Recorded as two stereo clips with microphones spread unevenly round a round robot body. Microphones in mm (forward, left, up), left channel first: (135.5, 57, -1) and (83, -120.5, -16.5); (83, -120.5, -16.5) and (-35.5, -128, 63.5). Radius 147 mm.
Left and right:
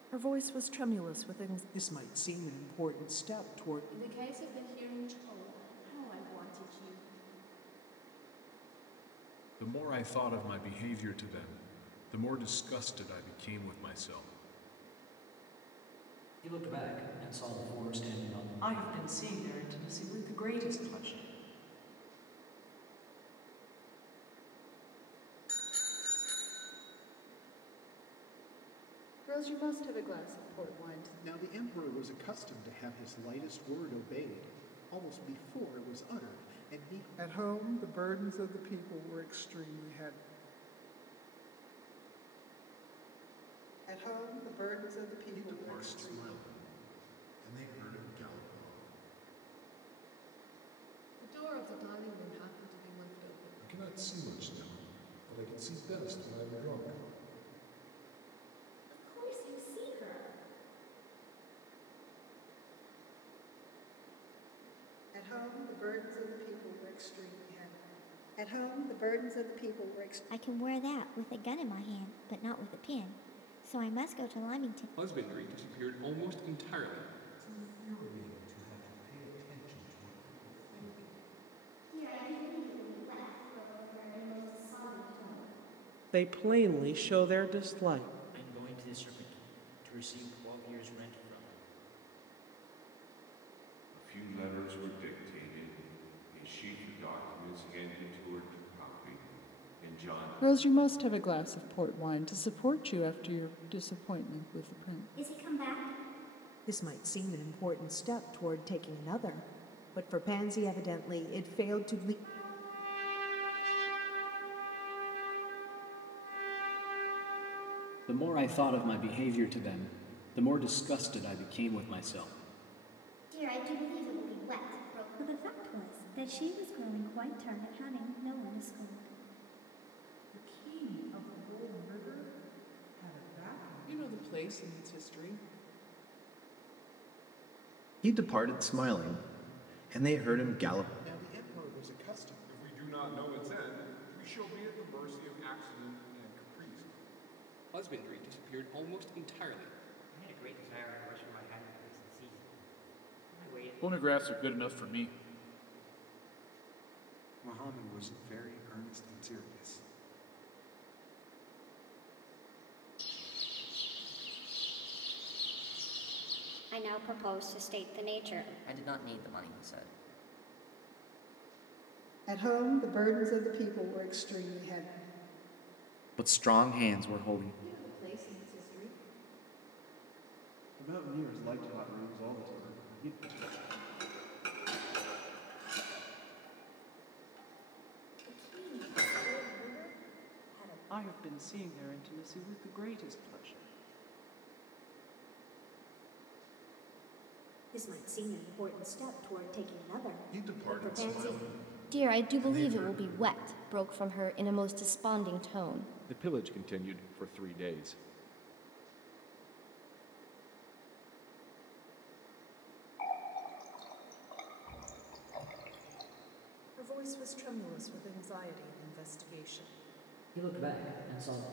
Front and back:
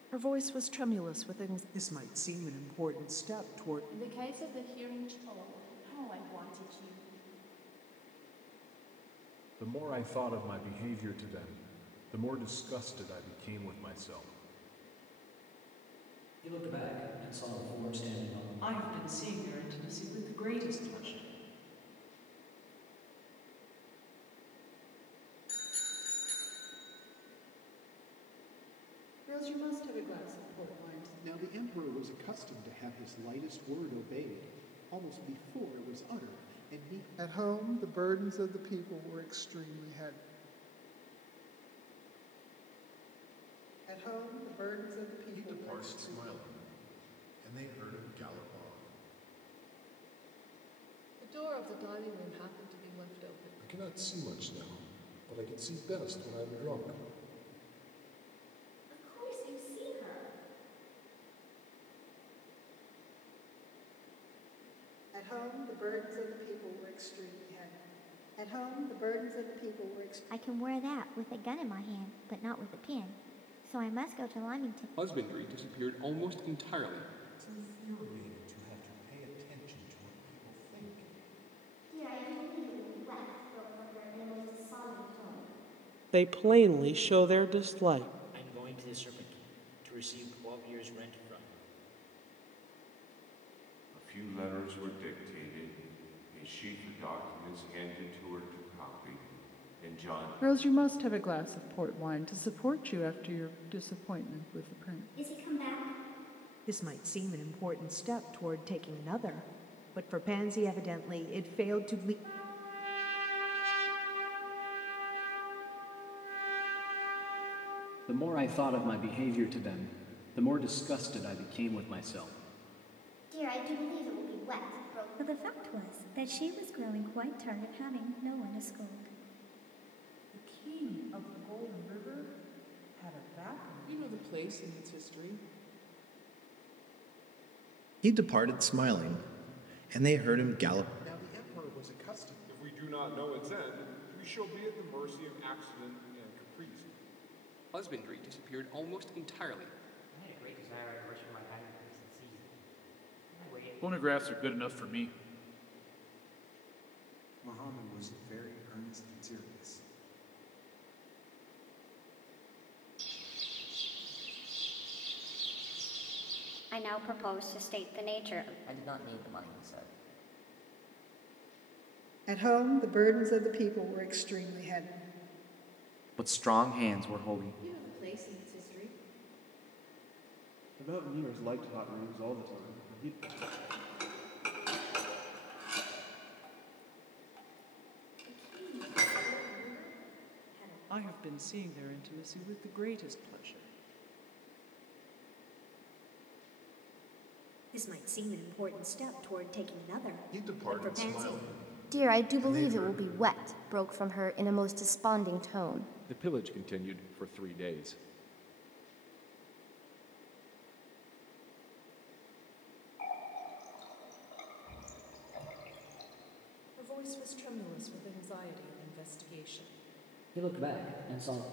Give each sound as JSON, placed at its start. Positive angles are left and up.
{"t": 0.1, "sound": "a woman speaking", "azimuth_deg": -40, "distance_m": 0.6}
{"t": 1.7, "sound": "a woman speaking", "azimuth_deg": 55, "distance_m": 0.7}
{"t": 3.9, "sound": "a woman speaking", "azimuth_deg": -80, "distance_m": 2.0}
{"t": 5.3, "sound": "a woman speaking", "azimuth_deg": -120, "distance_m": 6.0}
{"t": 9.6, "sound": "a man speaking", "azimuth_deg": 90, "distance_m": 0.7}
{"t": 16.4, "sound": "a man speaking", "azimuth_deg": -10, "distance_m": 7.0}
{"t": 18.6, "sound": "a woman speaking", "azimuth_deg": 0, "distance_m": 6.5}
{"t": 25.5, "sound": "a bicycle bell", "azimuth_deg": -10, "distance_m": 7.5}
{"t": 29.3, "sound": "a woman speaking", "azimuth_deg": 10, "distance_m": 2.0}
{"t": 31.2, "sound": "a man speaking", "azimuth_deg": 120, "distance_m": 0.7}
{"t": 37.2, "sound": "a woman speaking", "azimuth_deg": -65, "distance_m": 0.8}
{"t": 43.9, "sound": "a woman speaking", "azimuth_deg": 20, "distance_m": 2.0}
{"t": 45.3, "sound": "a man speaking", "azimuth_deg": -120, "distance_m": 4.0}
{"t": 51.2, "sound": "a woman speaking", "azimuth_deg": -125, "distance_m": 3.0}
{"t": 53.6, "sound": "a man speaking", "azimuth_deg": -115, "distance_m": 3.5}
{"t": 58.9, "sound": "a woman speaking", "azimuth_deg": -45, "distance_m": 9.0}
{"t": 65.1, "sound": "a woman speaking", "azimuth_deg": -100, "distance_m": 3.0}
{"t": 68.4, "sound": "a woman speaking", "azimuth_deg": 35, "distance_m": 1.1}
{"t": 70.3, "sound": "a woman speaking", "azimuth_deg": 40, "distance_m": 0.5}
{"t": 75.0, "sound": "a man speaking", "azimuth_deg": -120, "distance_m": 1.3}
{"t": 77.4, "sound": "a man speaking", "azimuth_deg": -165, "distance_m": 5.0}
{"t": 81.9, "sound": "a woman speaking", "azimuth_deg": -75, "distance_m": 8.5}
{"t": 86.1, "sound": "a woman speaking", "azimuth_deg": -110, "distance_m": 0.6}
{"t": 88.3, "sound": "a man speaking", "azimuth_deg": -140, "distance_m": 2.5}
{"t": 93.9, "sound": "a man speaking", "azimuth_deg": -80, "distance_m": 7.5}
{"t": 100.4, "sound": "a woman speaking", "azimuth_deg": 20, "distance_m": 0.6}
{"t": 105.2, "sound": "a woman speaking", "azimuth_deg": -30, "distance_m": 9.5}
{"t": 106.7, "sound": "a woman speaking", "azimuth_deg": 15, "distance_m": 0.7}
{"t": 112.2, "sound": "a trumpet", "azimuth_deg": -145, "distance_m": 2.0}
{"t": 118.1, "sound": "a man speaking", "azimuth_deg": 30, "distance_m": 0.9}
{"t": 123.3, "sound": "a woman speaking", "azimuth_deg": -70, "distance_m": 4.5}
{"t": 125.2, "sound": "a woman speaking", "azimuth_deg": -155, "distance_m": 1.5}
{"t": 130.3, "sound": "a woman speaking", "azimuth_deg": -100, "distance_m": 4.5}
{"t": 133.9, "sound": "a woman speaking", "azimuth_deg": 105, "distance_m": 1.1}
{"t": 138.0, "sound": "a man speaking", "azimuth_deg": 180, "distance_m": 0.6}
{"t": 141.0, "sound": "a man speaking", "azimuth_deg": -55, "distance_m": 2.5}
{"t": 142.5, "sound": "a man speaking", "azimuth_deg": -140, "distance_m": 2.5}
{"t": 147.7, "sound": "a man speaking", "azimuth_deg": -70, "distance_m": 1.9}
{"t": 150.1, "sound": "a man speaking", "azimuth_deg": -55, "distance_m": 5.5}
{"t": 153.8, "sound": "a man speaking", "azimuth_deg": 20, "distance_m": 0.7}
{"t": 157.4, "sound": "a man speaking", "azimuth_deg": -15, "distance_m": 2.0}
{"t": 163.0, "sound": "a bird", "azimuth_deg": 140, "distance_m": 1.0}
{"t": 166.7, "sound": "a woman speaking", "azimuth_deg": -55, "distance_m": 1.7}
{"t": 168.7, "sound": "a man speaking", "azimuth_deg": 40, "distance_m": 1.2}
{"t": 172.3, "sound": "a woman speaking", "azimuth_deg": -150, "distance_m": 1.3}
{"t": 176.2, "sound": "a man speaking", "azimuth_deg": 50, "distance_m": 0.6}
{"t": 177.6, "sound": "a woman speaking", "azimuth_deg": 180, "distance_m": 1.9}
{"t": 180.8, "sound": "a man speaking", "azimuth_deg": -120, "distance_m": 1.6}
{"t": 183.2, "sound": "dishes clattering", "azimuth_deg": -105, "distance_m": 4.5}
{"t": 188.3, "sound": "a woman speaking", "azimuth_deg": 0, "distance_m": 3.5}
{"t": 190.9, "sound": "a woman speaking", "azimuth_deg": 175, "distance_m": 0.8}
{"t": 197.7, "sound": "a woman speaking", "azimuth_deg": -175, "distance_m": 1.6}
{"t": 200.3, "sound": "a man speaking", "azimuth_deg": -105, "distance_m": 3.0}
{"t": 201.9, "sound": "a woman speaking", "azimuth_deg": -75, "distance_m": 0.7}
{"t": 206.1, "sound": "a man speaking", "azimuth_deg": -30, "distance_m": 0.6}
{"t": 213.0, "sound": "a running tap", "azimuth_deg": 10, "distance_m": 3.5}
{"t": 216.8, "sound": "a woman speaking", "azimuth_deg": -30, "distance_m": 2.5}
{"t": 220.3, "sound": "a man speaking", "azimuth_deg": -115, "distance_m": 2.0}